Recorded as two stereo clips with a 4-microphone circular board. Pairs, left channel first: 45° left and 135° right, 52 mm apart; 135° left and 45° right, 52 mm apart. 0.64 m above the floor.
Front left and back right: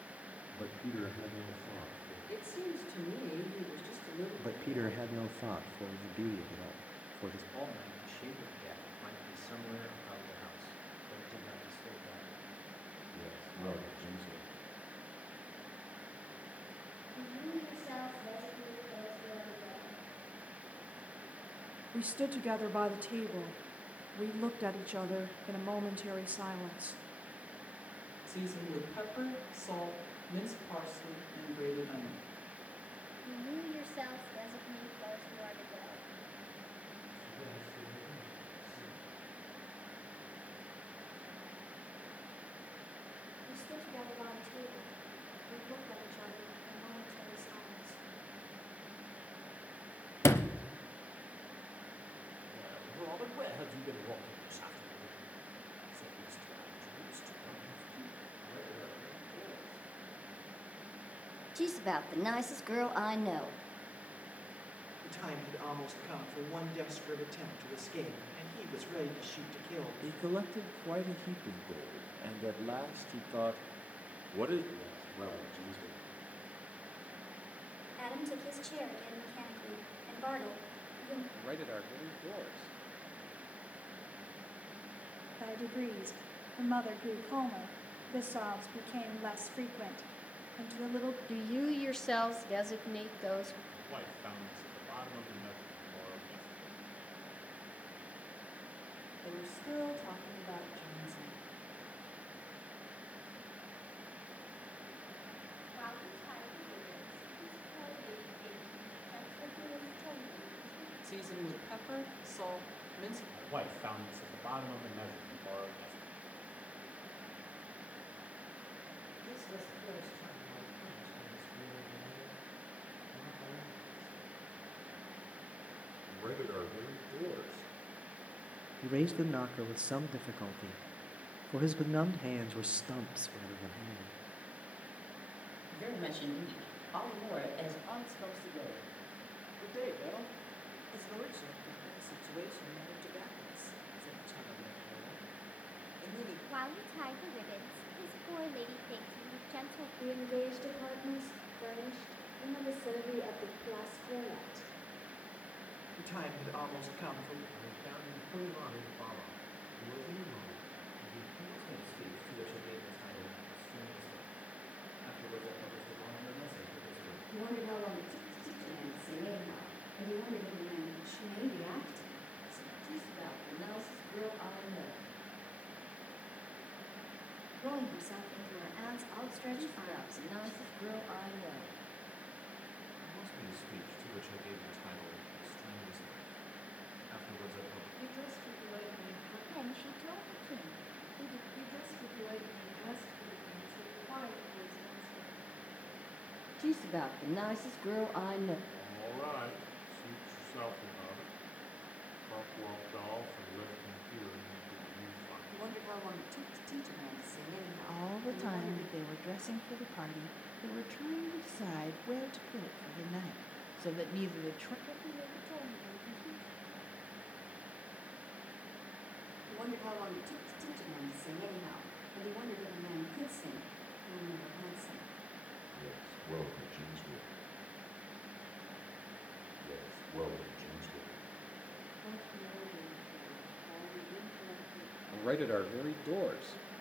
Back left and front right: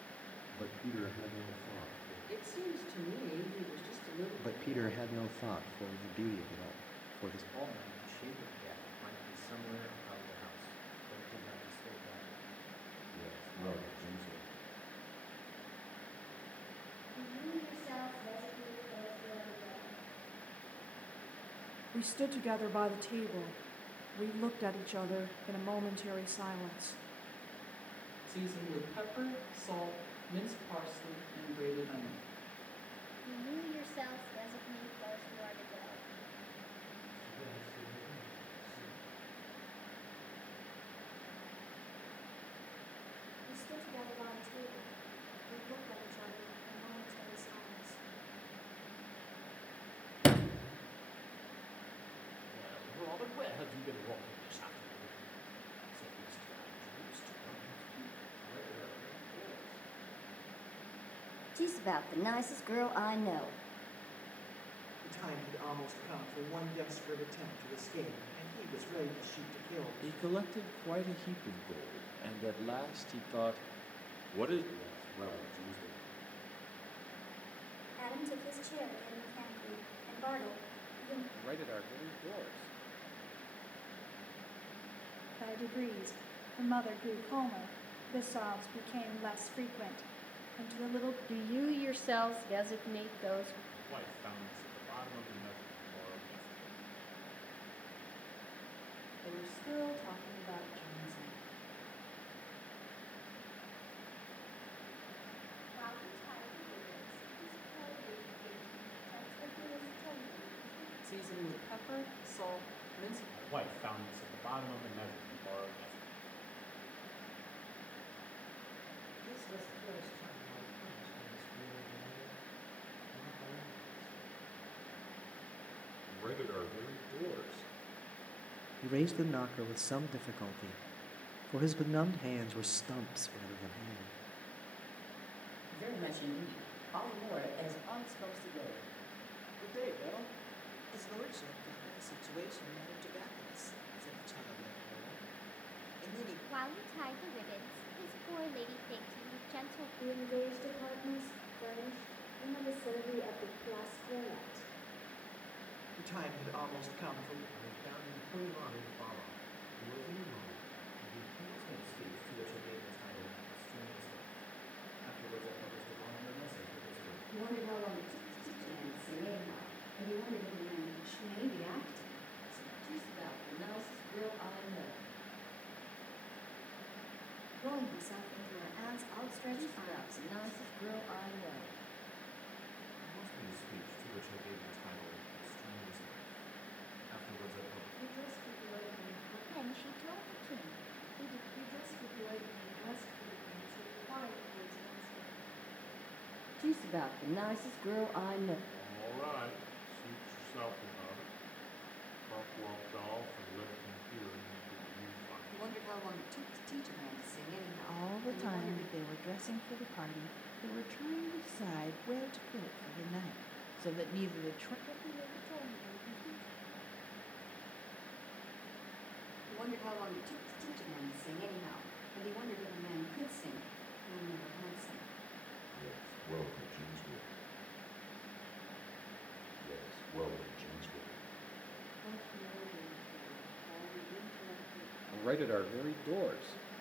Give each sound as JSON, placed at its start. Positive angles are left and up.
{"t": 0.5, "sound": "a man speaking", "azimuth_deg": 60, "distance_m": 1.0}
{"t": 2.3, "sound": "a woman speaking", "azimuth_deg": 20, "distance_m": 2.0}
{"t": 4.4, "sound": "a man speaking", "azimuth_deg": -155, "distance_m": 0.7}
{"t": 7.5, "sound": "a man speaking", "azimuth_deg": -25, "distance_m": 1.7}
{"t": 13.1, "sound": "a man speaking", "azimuth_deg": -25, "distance_m": 3.5}
{"t": 17.1, "sound": "a woman speaking", "azimuth_deg": 40, "distance_m": 5.0}
{"t": 21.9, "sound": "a woman speaking", "azimuth_deg": -85, "distance_m": 0.9}
{"t": 28.3, "sound": "a woman speaking", "azimuth_deg": 20, "distance_m": 3.5}
{"t": 33.3, "sound": "a woman speaking", "azimuth_deg": -90, "distance_m": 1.1}
{"t": 37.1, "sound": "a man speaking", "azimuth_deg": 45, "distance_m": 8.0}
{"t": 43.5, "sound": "a woman speaking", "azimuth_deg": -20, "distance_m": 5.5}
{"t": 50.2, "sound": "a sliding door", "azimuth_deg": 65, "distance_m": 0.7}
{"t": 52.5, "sound": "a man speaking", "azimuth_deg": -105, "distance_m": 1.8}
{"t": 58.4, "sound": "a man speaking", "azimuth_deg": 55, "distance_m": 3.0}
{"t": 61.5, "sound": "a woman speaking", "azimuth_deg": 145, "distance_m": 0.8}
{"t": 65.0, "sound": "a man speaking", "azimuth_deg": -40, "distance_m": 7.5}
{"t": 70.0, "sound": "a man speaking", "azimuth_deg": -120, "distance_m": 0.8}
{"t": 74.7, "sound": "a man speaking", "azimuth_deg": -25, "distance_m": 7.5}
{"t": 78.0, "sound": "a woman speaking", "azimuth_deg": 125, "distance_m": 2.0}
{"t": 81.3, "sound": "a man speaking", "azimuth_deg": -70, "distance_m": 0.6}
{"t": 85.4, "sound": "a woman speaking", "azimuth_deg": -90, "distance_m": 1.3}
{"t": 91.3, "sound": "a woman speaking", "azimuth_deg": -25, "distance_m": 0.6}
{"t": 93.7, "sound": "a man speaking", "azimuth_deg": -75, "distance_m": 2.5}
{"t": 99.2, "sound": "a woman speaking", "azimuth_deg": 65, "distance_m": 3.0}
{"t": 105.7, "sound": "a woman speaking", "azimuth_deg": 110, "distance_m": 3.0}
{"t": 109.4, "sound": "a man speaking", "azimuth_deg": 155, "distance_m": 1.7}
{"t": 111.0, "sound": "a woman speaking", "azimuth_deg": 120, "distance_m": 1.6}
{"t": 113.3, "sound": "a man speaking", "azimuth_deg": -90, "distance_m": 3.0}
{"t": 119.2, "sound": "a woman speaking", "azimuth_deg": 35, "distance_m": 6.5}
{"t": 126.1, "sound": "a man speaking", "azimuth_deg": -130, "distance_m": 3.5}
{"t": 128.8, "sound": "a man speaking", "azimuth_deg": -95, "distance_m": 0.5}
{"t": 135.7, "sound": "a woman speaking", "azimuth_deg": -25, "distance_m": 3.5}
{"t": 137.9, "sound": "a man speaking", "azimuth_deg": 80, "distance_m": 1.2}
{"t": 140.9, "sound": "a man speaking", "azimuth_deg": -125, "distance_m": 1.4}
{"t": 146.5, "sound": "a woman speaking", "azimuth_deg": -95, "distance_m": 0.6}
{"t": 150.0, "sound": "a woman speaking", "azimuth_deg": 120, "distance_m": 2.5}
{"t": 156.0, "sound": "a man speaking", "azimuth_deg": 10, "distance_m": 1.9}
{"t": 157.5, "sound": "a man speaking", "azimuth_deg": -65, "distance_m": 2.0}
{"t": 161.4, "sound": "a man speaking", "azimuth_deg": 5, "distance_m": 6.0}
{"t": 167.3, "sound": "a woman speaking", "azimuth_deg": 30, "distance_m": 5.5}
{"t": 171.0, "sound": "a woman speaking", "azimuth_deg": 65, "distance_m": 4.0}
{"t": 172.8, "sound": "a woman speaking", "azimuth_deg": 30, "distance_m": 3.5}
{"t": 177.6, "sound": "a woman speaking", "azimuth_deg": -65, "distance_m": 2.5}
{"t": 179.5, "sound": "a woman speaking", "azimuth_deg": -170, "distance_m": 1.0}
{"t": 183.0, "sound": "a man speaking", "azimuth_deg": -60, "distance_m": 3.5}
{"t": 188.0, "sound": "a woman speaking", "azimuth_deg": 115, "distance_m": 2.5}
{"t": 189.5, "sound": "a woman speaking", "azimuth_deg": -90, "distance_m": 1.0}
{"t": 191.6, "sound": "a woman speaking", "azimuth_deg": 0, "distance_m": 6.5}
{"t": 196.6, "sound": "a woman speaking", "azimuth_deg": -20, "distance_m": 0.7}
{"t": 198.7, "sound": "a man speaking", "azimuth_deg": 65, "distance_m": 1.6}
{"t": 205.5, "sound": "a woman speaking", "azimuth_deg": -140, "distance_m": 2.5}
{"t": 207.9, "sound": "a woman speaking", "azimuth_deg": 85, "distance_m": 0.6}
{"t": 214.9, "sound": "a man speaking", "azimuth_deg": 180, "distance_m": 0.9}
{"t": 219.5, "sound": "a woman speaking", "azimuth_deg": -140, "distance_m": 2.5}
{"t": 225.8, "sound": "a man speaking", "azimuth_deg": -65, "distance_m": 3.5}
{"t": 229.6, "sound": "a man speaking", "azimuth_deg": -110, "distance_m": 3.5}
{"t": 232.0, "sound": "a woman speaking", "azimuth_deg": 45, "distance_m": 1.8}
{"t": 235.1, "sound": "a man speaking", "azimuth_deg": -10, "distance_m": 0.6}